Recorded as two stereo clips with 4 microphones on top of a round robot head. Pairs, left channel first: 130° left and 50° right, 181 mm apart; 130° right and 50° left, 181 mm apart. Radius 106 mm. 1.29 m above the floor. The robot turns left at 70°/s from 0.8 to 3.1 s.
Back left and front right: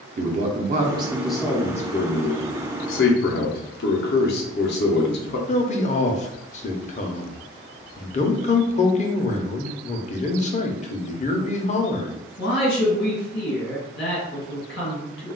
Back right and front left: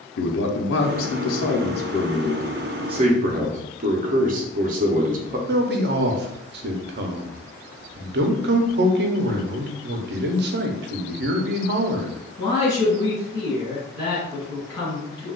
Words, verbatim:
You would lock the box with the silence for a minute, safe perhaps for a curse or so I just thought. "I'll be off," said Tom. "Don't come poking around or get in sight till you hear me holler." "Why should we fear that which will come to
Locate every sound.
0.2 s a man speaking: 105° right, 0.6 m; by 5.4 s 95° left, 0.6 m
5.5 s a man speaking: 80° left, 0.6 m
12.4 s a man speaking: 165° left, 1.5 m